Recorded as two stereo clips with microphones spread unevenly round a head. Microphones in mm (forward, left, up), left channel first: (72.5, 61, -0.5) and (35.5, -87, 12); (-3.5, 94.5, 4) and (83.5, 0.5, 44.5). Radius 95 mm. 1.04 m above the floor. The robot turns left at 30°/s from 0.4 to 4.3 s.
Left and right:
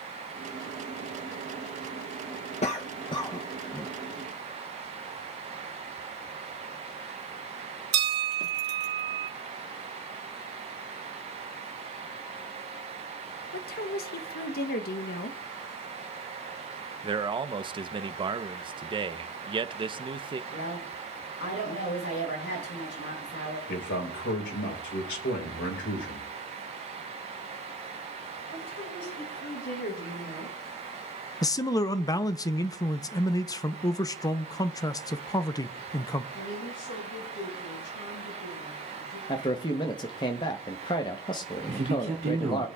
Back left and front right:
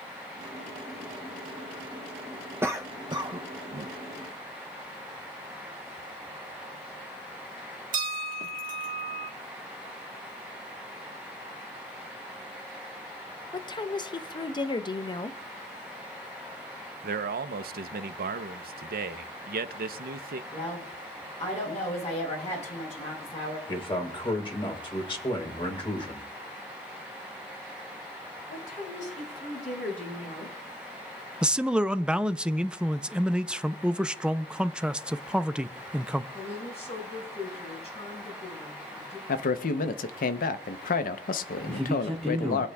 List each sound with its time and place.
2.6 s a cough: 35° left, 0.7 m; by 3.9 s 5° right, 0.7 m
7.9 s a bell: 95° right, 1.3 m
13.5 s a woman speaking: 90° left, 0.8 m
17.0 s a man speaking: 45° right, 0.8 m
20.5 s a woman speaking: 100° left, 8.5 m
23.7 s a man speaking: 80° left, 4 m
28.5 s a woman speaking: 110° left, 7 m
31.4 s a man speaking: 65° left, 0.6 m
36.3 s a woman speaking: 95° left, 6.5 m
39.3 s a man speaking: 145° left, 0.8 m
41.7 s a man speaking: 140° right, 2 m